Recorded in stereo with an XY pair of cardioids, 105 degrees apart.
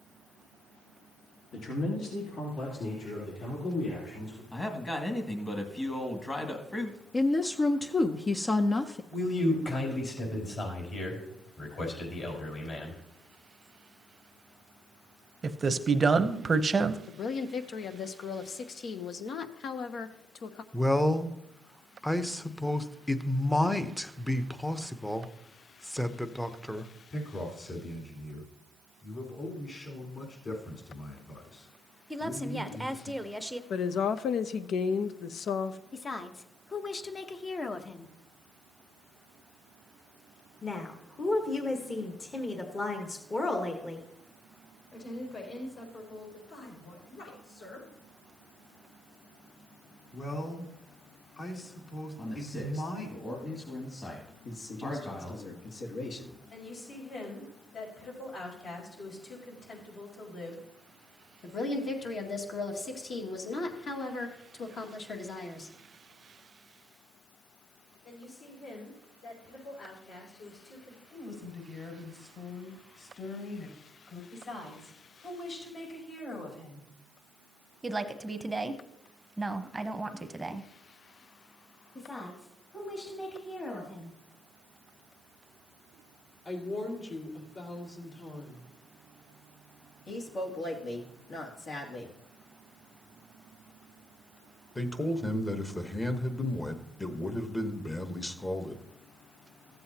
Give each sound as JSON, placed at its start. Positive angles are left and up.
{"t": 1.5, "sound": "a man speaking", "azimuth_deg": 55, "distance_m": 2.0}
{"t": 4.5, "sound": "a man speaking", "azimuth_deg": 25, "distance_m": 1.8}
{"t": 7.1, "sound": "a woman speaking", "azimuth_deg": 25, "distance_m": 0.5}
{"t": 9.1, "sound": "a man speaking", "azimuth_deg": 45, "distance_m": 4.5}
{"t": 15.4, "sound": "a man speaking", "azimuth_deg": -35, "distance_m": 0.7}
{"t": 17.1, "sound": "a woman speaking", "azimuth_deg": 65, "distance_m": 0.9}
{"t": 20.7, "sound": "a man speaking", "azimuth_deg": 5, "distance_m": 0.8}
{"t": 27.1, "sound": "a man speaking", "azimuth_deg": 40, "distance_m": 4.5}
{"t": 32.1, "sound": "a woman speaking", "azimuth_deg": 0, "distance_m": 0.8}
{"t": 33.7, "sound": "a woman speaking", "azimuth_deg": 65, "distance_m": 0.6}
{"t": 35.9, "sound": "a woman speaking", "azimuth_deg": 35, "distance_m": 1.0}
{"t": 40.6, "sound": "a woman speaking", "azimuth_deg": 30, "distance_m": 1.3}
{"t": 44.9, "sound": "a woman speaking", "azimuth_deg": 50, "distance_m": 4.5}
{"t": 46.5, "sound": "a woman speaking", "azimuth_deg": 65, "distance_m": 5.0}
{"t": 50.1, "sound": "a man speaking", "azimuth_deg": 50, "distance_m": 2.5}
{"t": 52.2, "sound": "a man speaking", "azimuth_deg": 30, "distance_m": 2.0}
{"t": 54.5, "sound": "a man speaking", "azimuth_deg": 70, "distance_m": 1.7}
{"t": 56.5, "sound": "a woman speaking", "azimuth_deg": 70, "distance_m": 4.5}
{"t": 61.4, "sound": "a woman speaking", "azimuth_deg": 55, "distance_m": 2.0}
{"t": 68.0, "sound": "a woman speaking", "azimuth_deg": 65, "distance_m": 4.5}
{"t": 71.1, "sound": "a woman speaking", "azimuth_deg": 50, "distance_m": 5.5}
{"t": 74.3, "sound": "a woman speaking", "azimuth_deg": 50, "distance_m": 5.5}
{"t": 77.8, "sound": "a woman speaking", "azimuth_deg": -15, "distance_m": 0.9}
{"t": 82.0, "sound": "a woman speaking", "azimuth_deg": 30, "distance_m": 2.0}
{"t": 86.5, "sound": "a woman speaking", "azimuth_deg": 55, "distance_m": 2.0}
{"t": 90.1, "sound": "a woman speaking", "azimuth_deg": 65, "distance_m": 2.0}
{"t": 94.8, "sound": "a man speaking", "azimuth_deg": 20, "distance_m": 1.1}